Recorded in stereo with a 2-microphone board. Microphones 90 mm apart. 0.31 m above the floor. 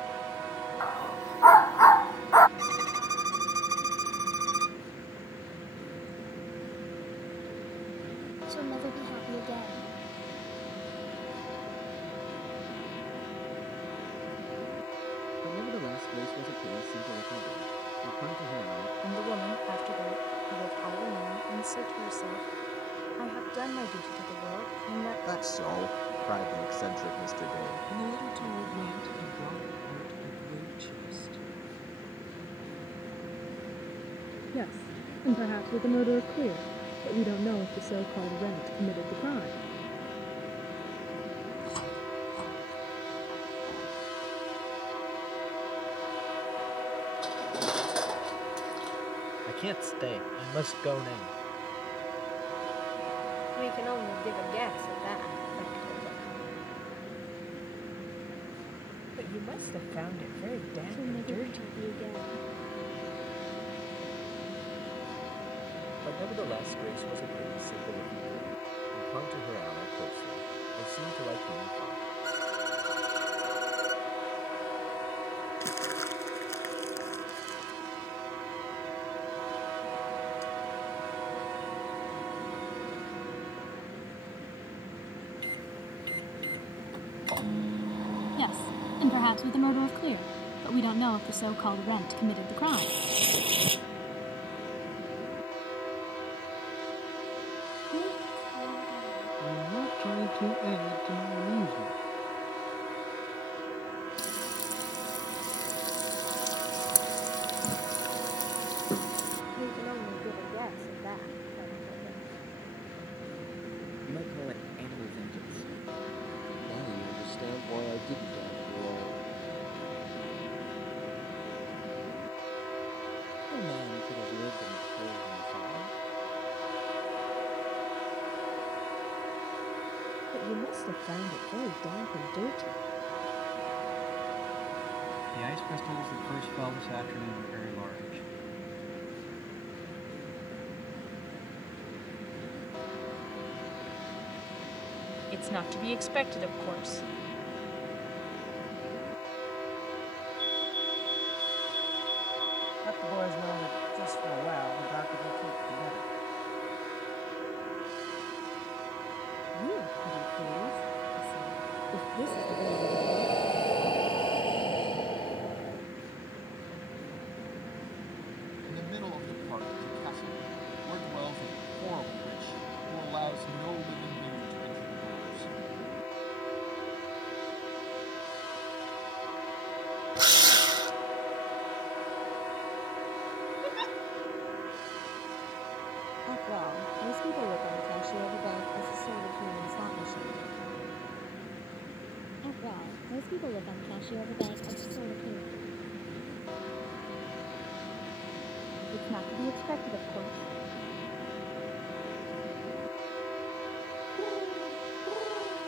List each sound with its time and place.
0.8 s a dog barking: 30° left (ahead or behind)
2.6 s a violin: 40° right (ahead or behind)
8.4 s a woman speaking: 50° right (ahead or behind)
15.4 s a man speaking: 50° right (ahead or behind)
19.0 s a woman speaking: 5° right (ahead or behind)
25.2 s a man speaking: 40° left (ahead or behind)
27.9 s a woman speaking: 65° right (ahead or behind)
34.5 s a woman speaking: 35° left (ahead or behind)
41.5 s a cupboard door: 65° left (ahead or behind)
47.2 s cutlery clinking: 10° right (ahead or behind)
49.5 s a man speaking: 10° right (ahead or behind)
53.6 s a woman speaking: 15° left (ahead or behind)
59.2 s a woman speaking: 15° right (ahead or behind)
60.9 s a woman speaking: 5° right (ahead or behind)
66.0 s a man speaking: 20° right (ahead or behind)
72.2 s a violin: 40° right (ahead or behind)
75.6 s crumpling: 30° left (ahead or behind)
85.4 s a microwave: 55° right (ahead or behind)
88.4 s a woman speaking: 65° left (ahead or behind)
92.7 s tearing paper: 70° right (ahead or behind)
97.9 s a child speaking: 80° left
99.4 s a man speaking: 15° left (ahead or behind)
104.2 s frying: 45° left (ahead or behind)
109.6 s a woman speaking: 40° right (ahead or behind)
114.1 s a man speaking: 15° right (ahead or behind)
116.6 s a man speaking: 75° left (ahead or behind)
123.5 s a man speaking: 80° left
130.3 s a woman speaking: centre (ahead or behind)
135.3 s a man speaking: 10° right (ahead or behind)
145.3 s a woman speaking: 5° right (ahead or behind)
150.4 s a fire alarm: 55° right (ahead or behind)
152.8 s a woman speaking: 30° left (ahead or behind)
159.5 s a woman speaking: 55° left (ahead or behind)
162.3 s breathing: 65° left (ahead or behind)
168.7 s a man speaking: 55° right (ahead or behind)
180.2 s a drill: 50° right (ahead or behind)
183.6 s a giggle: 5° left (ahead or behind)
186.3 s a woman speaking: 75° right (ahead or behind)
192.4 s a woman speaking: 55° left (ahead or behind)
194.4 s writing: 70° left (ahead or behind)
198.9 s a woman speaking: 20° right (ahead or behind)
204.2 s a bird: 40° left (ahead or behind)